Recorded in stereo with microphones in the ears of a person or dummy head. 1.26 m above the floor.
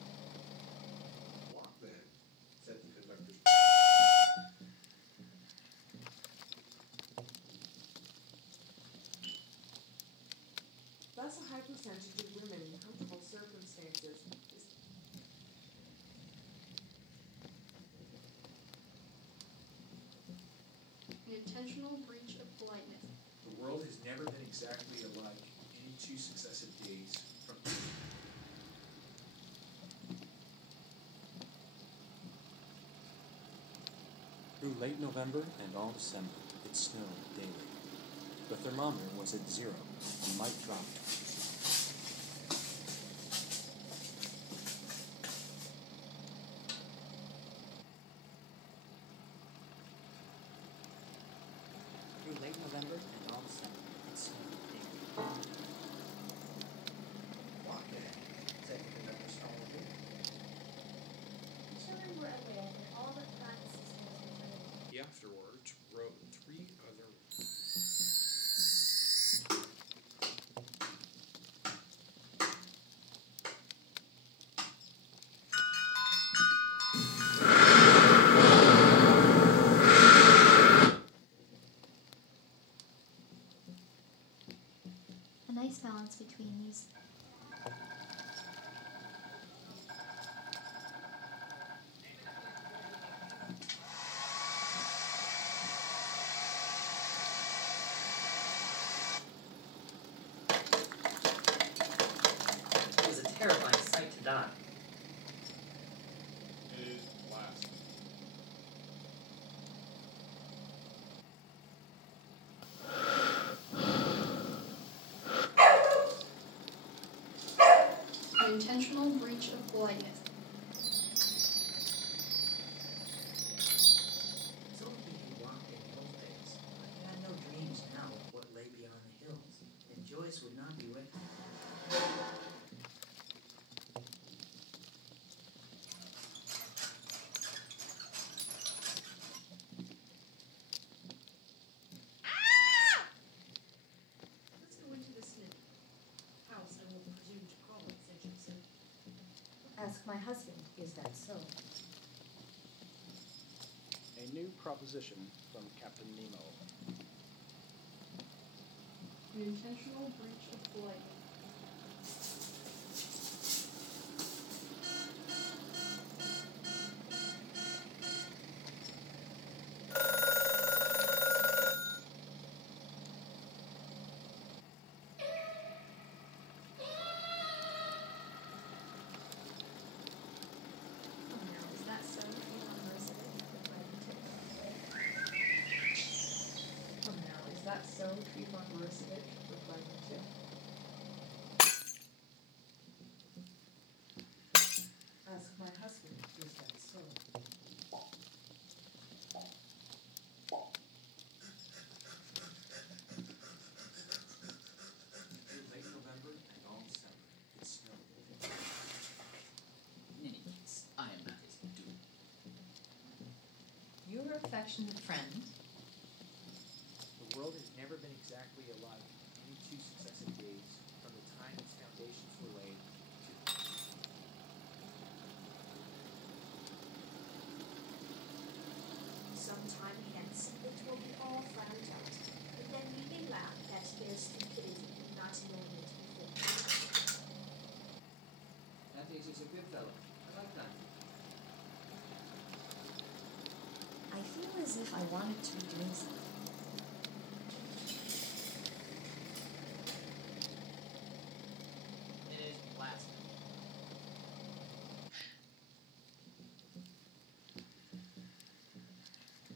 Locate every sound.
1.4 s a man speaking: 80° right, 4.5 m; by 3.4 s 85° right, 5 m
3.5 s an alarm: 45° left (ahead or behind), 1.1 m
9.2 s a bell: 55° right (ahead or behind), 3 m
11.2 s a woman speaking: 30° right (ahead or behind), 2.5 m
14.7 s a camera shutter: 65° right (ahead or behind), 5.5 m
21.3 s a woman speaking: 75° right (ahead or behind), 2.5 m
23.4 s a man speaking: 85° right, 3 m
27.6 s an explosion: 80° right, 5.5 m
34.6 s a man speaking: 20° right (ahead or behind), 0.7 m
40.0 s running footsteps: 30° right (ahead or behind), 2.5 m; by 45.7 s 20° left (ahead or behind), 4 m
46.7 s a snare drum: 50° left (ahead or behind), 1.7 m
52.2 s a man speaking: 45° right (ahead or behind), 1.1 m
55.2 s a piano: 25° right (ahead or behind), 1.0 m
57.6 s a man speaking: 90° right, 6 m
61.7 s a woman speaking: 90° right, 5 m
64.9 s a man speaking: 60° left (ahead or behind), 1.2 m
67.3 s a chime: 50° right (ahead or behind), 0.6 m
69.5 s a clap: 50° right (ahead or behind), 3.5 m
75.5 s a doorbell: 15° left (ahead or behind), 1.1 m
76.9 s breathing: 50° left (ahead or behind), 1.9 m
85.5 s a woman speaking: 80° left, 1.0 m
86.9 s tapping: 70° right (ahead or behind), 5.5 m
93.6 s a hair dryer: 20° left (ahead or behind), 0.8 m
100.5 s dripping: 65° right (ahead or behind), 0.5 m
103.0 s a man speaking: 70° right (ahead or behind), 4 m
106.7 s a man speaking: 55° right (ahead or behind), 3 m
112.6 s breathing: 35° left (ahead or behind), 0.6 m
115.6 s a dog barking: 45° right (ahead or behind), 1.5 m
118.4 s a woman speaking: 80° right, 5.5 m
120.7 s a chime: 60° right (ahead or behind), 1.3 m
124.7 s a man speaking: 80° right, 4.5 m
131.1 s a sliding door: 85° right, 6 m
135.9 s cutlery clinking: 50° right (ahead or behind), 0.7 m
138.4 s a clink: 70° right (ahead or behind), 3.5 m
142.2 s a scream: 45° left (ahead or behind), 0.7 m
144.6 s a woman speaking: 70° right (ahead or behind), 4.5 m
149.8 s a woman speaking: 15° left (ahead or behind), 2.5 m
154.2 s a man speaking: 10° left (ahead or behind), 0.8 m
159.3 s a woman speaking: 50° right (ahead or behind), 2.0 m
162.0 s running footsteps: 55° right (ahead or behind), 4.5 m; by 164.7 s 70° right (ahead or behind), 3 m
164.8 s an alarm: 60° right (ahead or behind), 5.5 m
169.9 s a phone ringing: 10° left (ahead or behind), 0.7 m
175.2 s singing: 60° right (ahead or behind), 3.5 m
181.3 s a woman speaking: 85° right, 4 m
184.2 s a bird: 60° right (ahead or behind), 3.5 m
187.0 s a woman speaking: 25° right (ahead or behind), 2 m
191.6 s breaking glass: 35° left (ahead or behind), 0.5 m
195.2 s a woman speaking: 50° right (ahead or behind), 2.5 m
197.9 s a pop: 50° right (ahead or behind), 3 m
201.4 s breathing: 80° right, 5.5 m
205.5 s a man speaking: 85° right, 6 m
208.4 s an explosion: 70° right (ahead or behind), 4 m
210.2 s a man speaking: 50° left (ahead or behind), 1.9 m
214.1 s a woman speaking: 40° left (ahead or behind), 1.7 m
217.2 s a man speaking: 10° right (ahead or behind), 1.0 m
223.5 s cutlery clinking: centre (ahead or behind), 0.5 m
229.3 s a woman speaking: 70° right (ahead or behind), 5 m
236.3 s crushing: 75° right (ahead or behind), 5.5 m
238.9 s a man speaking: 80° right, 4 m
244.1 s a woman speaking: 75° right (ahead or behind), 1.2 m
247.5 s a dropped coin: 80° right, 4 m
252.3 s a man speaking: 75° right (ahead or behind), 3 m
255.1 s a gasp: 50° right (ahead or behind), 1.1 m